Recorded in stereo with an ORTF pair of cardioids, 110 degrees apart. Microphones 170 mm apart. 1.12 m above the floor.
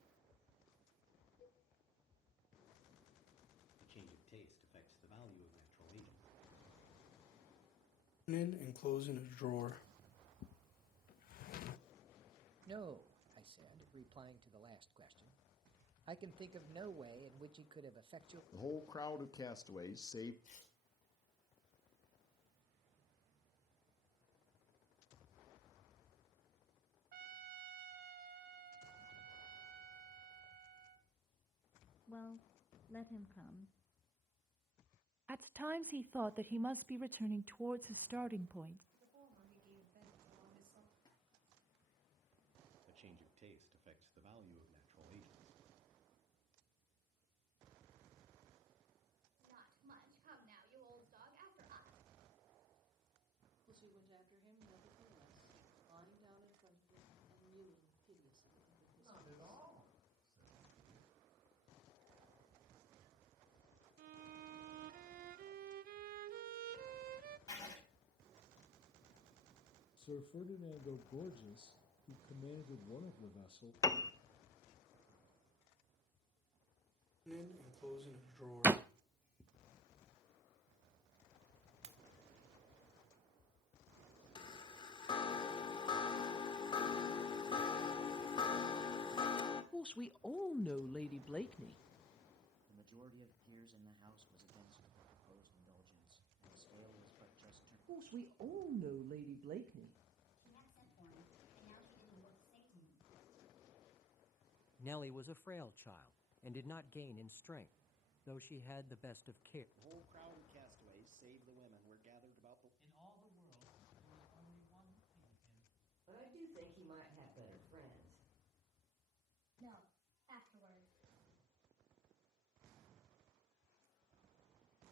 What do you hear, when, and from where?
1.4 s a cowbell: 65° left, 3 m
3.8 s a man speaking: 40° left, 2.5 m
8.3 s a drawer: 60° left, 0.6 m
12.7 s a man speaking: 30° right, 0.9 m
18.5 s a man speaking: 20° left, 1.2 m
20.4 s tearing paper: 45° left, 6 m
27.1 s a trumpet: 65° right, 1.4 m
32.1 s a woman speaking: 10° left, 0.9 m
35.3 s a woman speaking: 10° right, 0.7 m
38.9 s a woman speaking: 55° right, 5.5 m
40.9 s a splash: 20° left, 8 m
42.9 s a man speaking: 40° right, 1.9 m
49.4 s a woman speaking: 55° right, 4.5 m
53.7 s a woman speaking: 30° right, 3.5 m
59.0 s a man speaking: 25° right, 7.5 m
64.0 s a violin: 60° right, 0.6 m
67.5 s writing: 20° left, 7.5 m
70.0 s a man speaking: 30° left, 1.1 m
73.8 s a piano: 20° left, 0.8 m
77.3 s a drawer: straight ahead, 1.6 m
78.6 s a door slam: 10° right, 0.6 m
81.8 s a pop: 35° right, 1.0 m
84.3 s a chime: 30° left, 1.8 m
89.7 s a woman speaking: 5° left, 0.6 m
92.7 s a man speaking: 25° right, 2 m
97.9 s a woman speaking: 55° right, 1.2 m
100.4 s a woman speaking: 45° left, 6 m
104.8 s a man speaking: 10° left, 0.5 m
109.8 s a man speaking: 45° right, 1.9 m
112.8 s a man speaking: straight ahead, 8.5 m
116.1 s a woman speaking: 35° right, 4 m
119.6 s a woman speaking: 25° right, 8 m